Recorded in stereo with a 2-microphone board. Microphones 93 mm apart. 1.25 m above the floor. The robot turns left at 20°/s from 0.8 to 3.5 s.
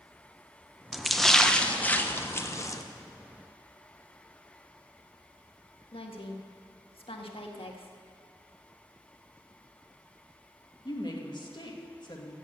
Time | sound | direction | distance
0.9 | a splash | 175° right | 0.8 m
5.9 | a woman speaking | 75° left (ahead or behind) | 1.6 m
10.8 | a woman speaking | 50° left (ahead or behind) | 2.0 m